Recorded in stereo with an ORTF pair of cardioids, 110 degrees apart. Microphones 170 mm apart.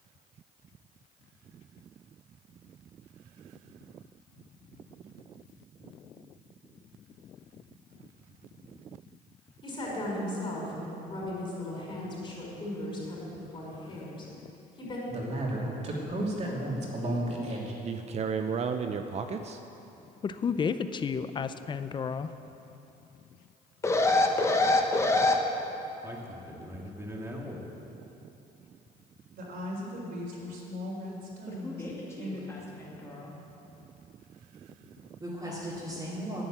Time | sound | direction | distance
9.6 | a woman speaking | 30° left | 5 m
15.1 | a man speaking | 40° right | 3 m
17.9 | a man speaking | 40° right | 0.6 m
20.2 | a woman speaking | 30° left | 0.5 m
23.8 | an alarm | 15° left | 1.1 m
26.0 | a man speaking | 15° right | 2 m
29.4 | a woman speaking | 65° right | 4 m
31.5 | a woman speaking | 15° left | 2.5 m
35.2 | a woman speaking | 25° right | 2.5 m